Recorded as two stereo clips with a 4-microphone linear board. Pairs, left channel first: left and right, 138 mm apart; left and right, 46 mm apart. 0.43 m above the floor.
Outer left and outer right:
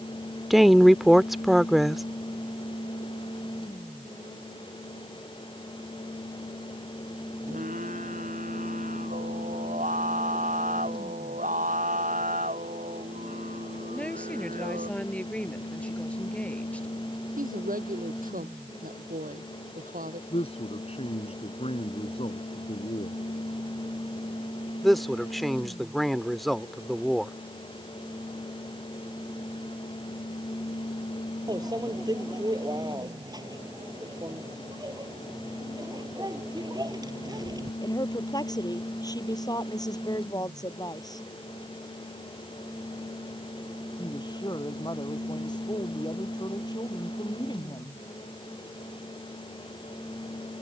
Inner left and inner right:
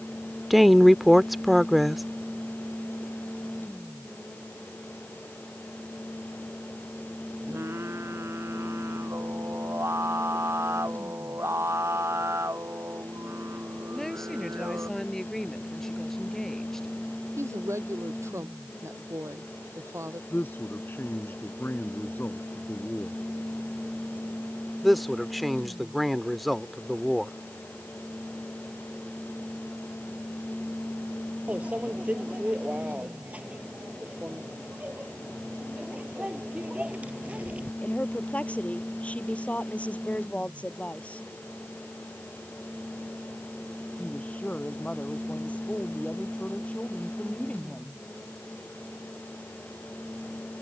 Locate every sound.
0.5 s a woman speaking: centre (ahead or behind)
7.5 s singing: 70° right (ahead or behind)
13.9 s a woman speaking: 10° left (ahead or behind)
17.4 s a woman speaking: 85° right
20.3 s a man speaking: 45° left (ahead or behind)
24.8 s a man speaking: centre (ahead or behind)
31.5 s a microwave: 30° right (ahead or behind)
37.8 s a woman speaking: 30° left (ahead or behind)
44.0 s a woman speaking: 30° left (ahead or behind)